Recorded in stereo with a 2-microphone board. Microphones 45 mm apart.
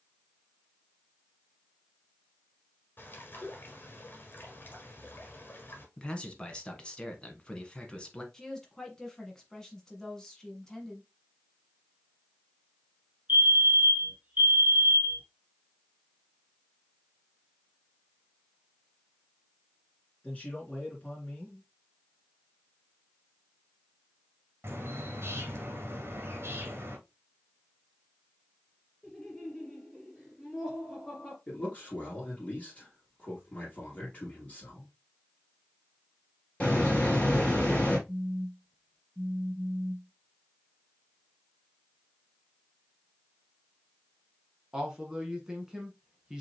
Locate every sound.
3.0 s a bird: 45° left (ahead or behind), 1.5 m
6.0 s a man speaking: 20° left (ahead or behind), 1.1 m
8.3 s a woman speaking: 10° left (ahead or behind), 1.3 m
13.3 s a fire alarm: 35° right (ahead or behind), 3.5 m
20.2 s a man speaking: 30° left (ahead or behind), 2 m
24.6 s a bird: 65° right (ahead or behind), 1.5 m
29.0 s laughter: 5° left (ahead or behind), 2 m
31.5 s a man speaking: 35° left (ahead or behind), 2 m
36.6 s a hiss: 30° left (ahead or behind), 2.5 m
38.1 s a phone buzzing: 25° right (ahead or behind), 0.5 m
44.7 s a man speaking: 15° right (ahead or behind), 1.2 m